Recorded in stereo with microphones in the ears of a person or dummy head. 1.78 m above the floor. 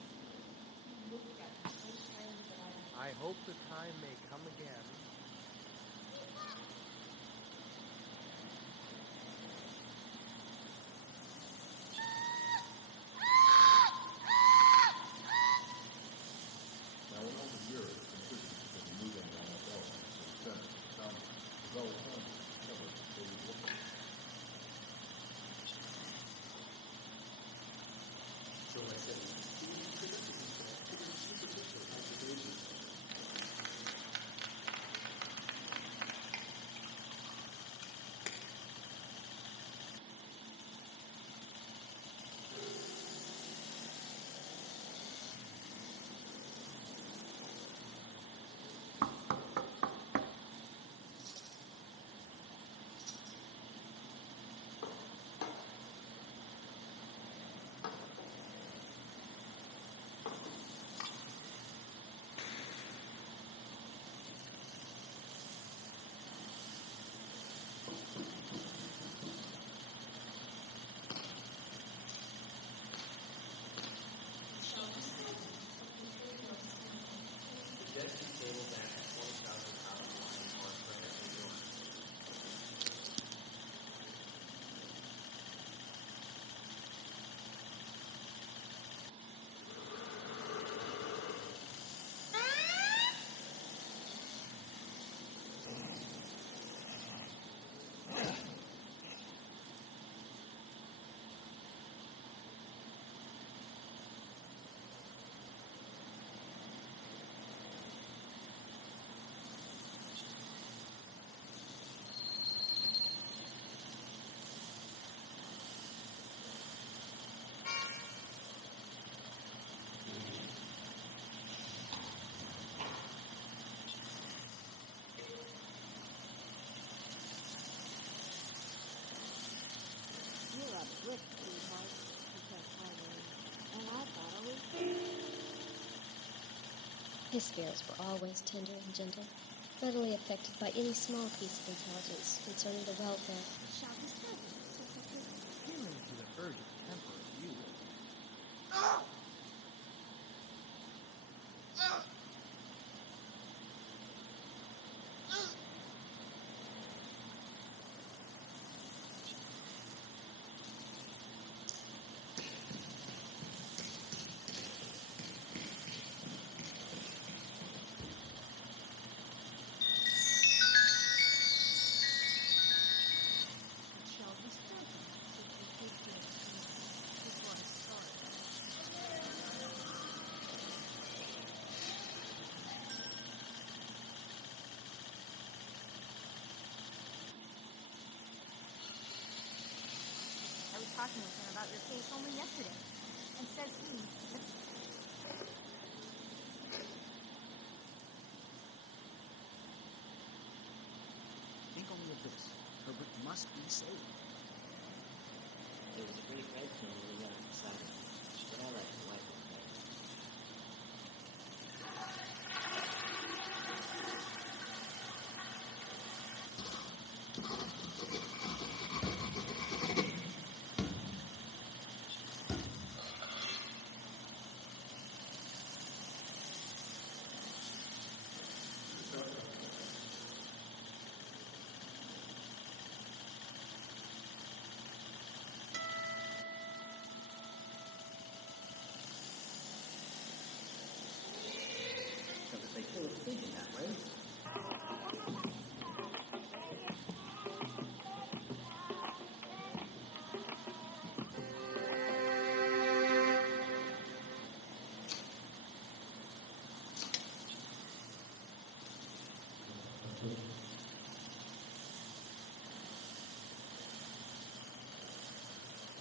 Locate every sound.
0.8 s a woman speaking: 5° left (ahead or behind), 9.5 m; by 2.8 s 10° left (ahead or behind), 7.5 m
2.9 s a man speaking: 10° right (ahead or behind), 0.5 m
6.1 s a child speaking: 70° left (ahead or behind), 4 m
12.0 s a scream: 55° right (ahead or behind), 0.8 m
17.1 s a man speaking: 20° left (ahead or behind), 3 m
23.6 s a clunk: 35° left (ahead or behind), 3.5 m
28.7 s a man speaking: 70° left (ahead or behind), 5 m
33.1 s a clap: 60° right (ahead or behind), 2.5 m
36.3 s a clink: 45° right (ahead or behind), 1.4 m
37.8 s a camera shutter: 50° left (ahead or behind), 2.5 m
42.5 s a piano: 30° right (ahead or behind), 4.5 m
49.0 s knocking: 60° right (ahead or behind), 0.6 m
51.1 s keys jangling: 20° right (ahead or behind), 1.4 m
54.8 s dishes clattering: 75° left (ahead or behind), 4 m
61.0 s cutlery clinking: 55° left (ahead or behind), 2.5 m
62.4 s an explosion: 25° left (ahead or behind), 0.6 m
67.9 s knocking: 25° right (ahead or behind), 5.5 m
71.1 s scissors: 25° left (ahead or behind), 8 m
74.5 s a woman speaking: 85° left, 9.5 m
77.8 s a man speaking: 35° left (ahead or behind), 5.5 m
82.8 s a crack: 75° right (ahead or behind), 0.7 m
89.5 s breathing: 60° left (ahead or behind), 1.3 m
92.3 s an alarm: 55° left (ahead or behind), 0.9 m
95.7 s a zipper: 10° left (ahead or behind), 3.5 m
98.2 s a gasp: 40° left (ahead or behind), 0.9 m
112.0 s an alarm: 90° left, 6.5 m
117.6 s a car horn: 50° left (ahead or behind), 7.5 m
120.0 s a zipper: 40° right (ahead or behind), 5 m
121.9 s tearing paper: 35° right (ahead or behind), 9 m
125.2 s a cowbell: 65° left (ahead or behind), 4 m
130.5 s a woman speaking: 25° right (ahead or behind), 0.6 m
134.7 s a piano: 35° right (ahead or behind), 0.6 m
137.3 s a woman speaking: 30° left (ahead or behind), 0.7 m
143.6 s a woman speaking: 60° right (ahead or behind), 0.9 m
145.5 s a man speaking: 15° left (ahead or behind), 1.0 m
148.7 s a shout: 70° right (ahead or behind), 0.5 m
161.7 s footsteps: 60° right (ahead or behind), 4 m; by 167.8 s 45° right (ahead or behind), 7 m
168.0 s a thud: 25° right (ahead or behind), 2.5 m
169.8 s a chime: 20° left (ahead or behind), 0.6 m
173.9 s a woman speaking: 65° right (ahead or behind), 1.0 m
178.7 s a sneeze: 55° left (ahead or behind), 9 m
182.9 s a bell: 65° right (ahead or behind), 7.5 m
188.8 s a blender: 25° left (ahead or behind), 5 m
190.7 s a woman speaking: 10° left (ahead or behind), 0.7 m
195.2 s cutlery clinking: 15° left (ahead or behind), 2 m
201.8 s a man speaking: 75° left (ahead or behind), 0.7 m
205.9 s a man speaking: 30° right (ahead or behind), 2.5 m
211.7 s a toilet flushing: 5° left (ahead or behind), 2.5 m
216.6 s writing: 25° left (ahead or behind), 2.5 m
219.0 s a thud: 5° left (ahead or behind), 2.5 m
222.9 s dishes clattering: 30° right (ahead or behind), 7 m
228.8 s laughter: 70° left (ahead or behind), 4.5 m
235.7 s a guitar: 60° right (ahead or behind), 2.5 m
241.2 s laughter: 65° right (ahead or behind), 10 m
242.5 s a man speaking: 10° right (ahead or behind), 3 m
244.4 s singing: 10° right (ahead or behind), 0.5 m
251.3 s a violin: 55° right (ahead or behind), 0.5 m
255.1 s chopping: 55° left (ahead or behind), 1.4 m
257.1 s a snare drum: 70° left (ahead or behind), 1.5 m
259.7 s laughter: 75° right (ahead or behind), 5.5 m